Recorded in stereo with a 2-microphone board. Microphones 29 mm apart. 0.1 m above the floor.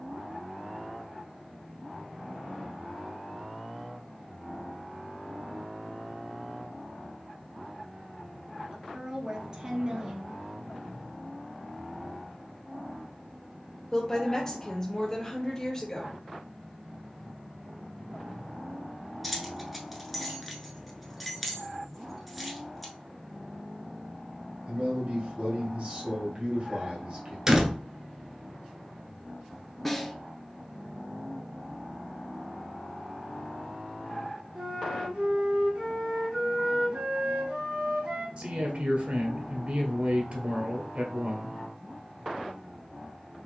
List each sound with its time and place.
8.7 s a woman speaking: 30° right (ahead or behind), 1.3 m
13.9 s a woman speaking: 25° left (ahead or behind), 2.0 m
19.2 s keys jangling: centre (ahead or behind), 0.8 m
24.7 s a man speaking: 50° right (ahead or behind), 2.5 m
27.5 s a door slam: 20° right (ahead or behind), 0.9 m
29.9 s a snare drum: 5° left (ahead or behind), 0.7 m
34.5 s a flute: 40° right (ahead or behind), 2.5 m
38.4 s a man speaking: 45° right (ahead or behind), 1.6 m